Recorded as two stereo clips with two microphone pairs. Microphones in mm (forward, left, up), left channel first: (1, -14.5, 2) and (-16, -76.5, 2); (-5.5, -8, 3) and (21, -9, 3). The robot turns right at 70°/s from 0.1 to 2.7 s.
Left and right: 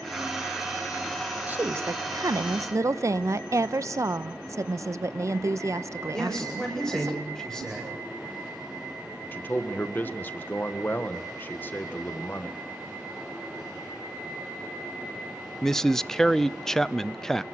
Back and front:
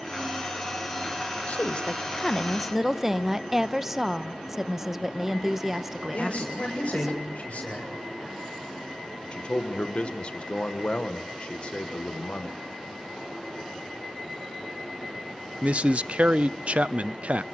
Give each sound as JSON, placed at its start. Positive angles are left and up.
{"t": 1.5, "sound": "a woman speaking", "azimuth_deg": -165, "distance_m": 0.9}
{"t": 6.1, "sound": "a man speaking", "azimuth_deg": 155, "distance_m": 8.5}
{"t": 9.3, "sound": "a man speaking", "azimuth_deg": 135, "distance_m": 1.6}
{"t": 15.6, "sound": "a man speaking", "azimuth_deg": -15, "distance_m": 0.5}